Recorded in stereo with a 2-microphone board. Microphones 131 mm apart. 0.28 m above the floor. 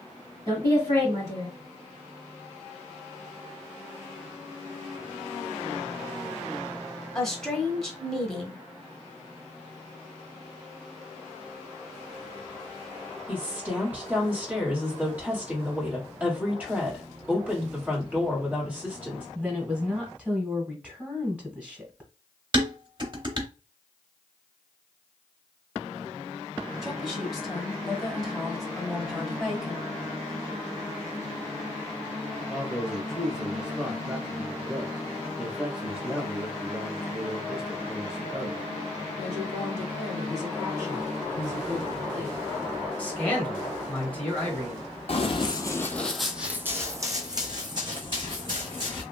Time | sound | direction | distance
0.5 | a woman speaking | 35° right (ahead or behind) | 1.7 m
7.2 | a woman speaking | 5° left (ahead or behind) | 1.0 m
13.3 | a woman speaking | 15° right (ahead or behind) | 1.7 m
19.4 | a woman speaking | 10° right (ahead or behind) | 1.3 m
22.5 | dishes clattering | 35° right (ahead or behind) | 0.8 m
26.8 | a woman speaking | centre (ahead or behind) | 0.9 m
32.5 | a man speaking | 5° right (ahead or behind) | 1.2 m
39.2 | a woman speaking | 30° right (ahead or behind) | 2 m
43.0 | a man speaking | 15° left (ahead or behind) | 1.2 m
45.1 | running footsteps | 55° left (ahead or behind) | 0.6 m